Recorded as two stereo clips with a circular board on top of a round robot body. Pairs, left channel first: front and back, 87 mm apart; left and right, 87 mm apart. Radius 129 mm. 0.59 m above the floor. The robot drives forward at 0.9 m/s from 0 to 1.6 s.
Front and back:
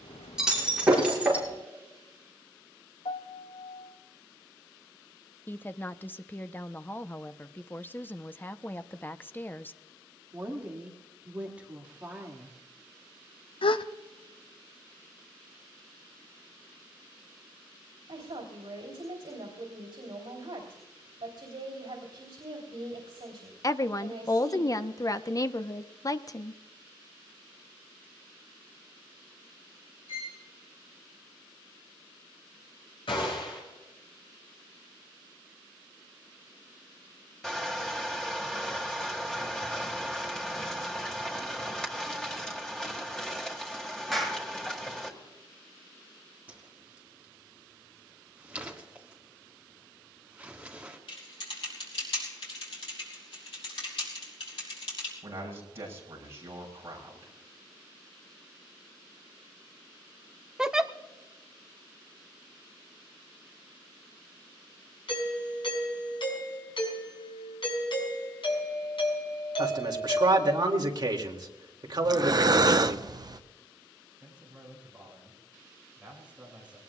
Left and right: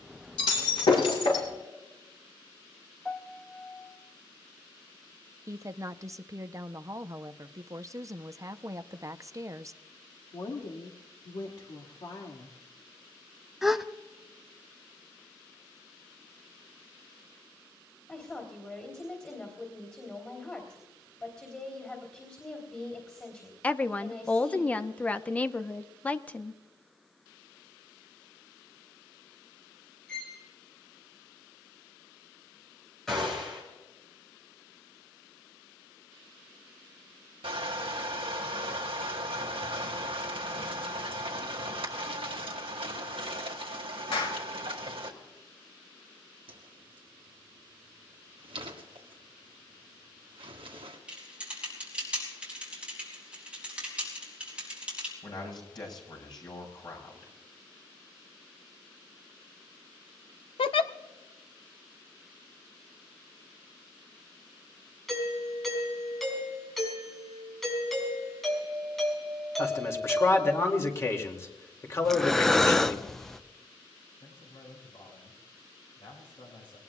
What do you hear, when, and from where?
0.4 s breaking glass: 95° left, 5.5 m; by 1.4 s 105° left, 6 m
3.0 s a piano: 5° left, 1.0 m
5.5 s a woman speaking: 60° right, 0.8 m
10.3 s a woman speaking: 110° left, 2.0 m
13.6 s a gasp: 5° right, 0.7 m
18.1 s a woman speaking: 160° left, 3.5 m
23.6 s a woman speaking: 25° left, 0.9 m
30.1 s a violin: 10° left, 5.5 m
33.1 s a gunshot: 5° left, 8 m
37.4 s crushing: 85° right, 1.9 m
44.1 s a clap: 90° left, 3 m
46.5 s a whoosh: 105° right, 1.6 m
51.1 s typing on a keyboard: 15° right, 4.5 m
55.2 s a man speaking: 120° left, 7 m
60.6 s a giggle: 95° left, 0.7 m
65.1 s a doorbell: straight ahead, 5 m
69.6 s a man speaking: 145° left, 2.5 m
72.0 s breathing: 175° left, 0.9 m
74.2 s a man speaking: 105° left, 6 m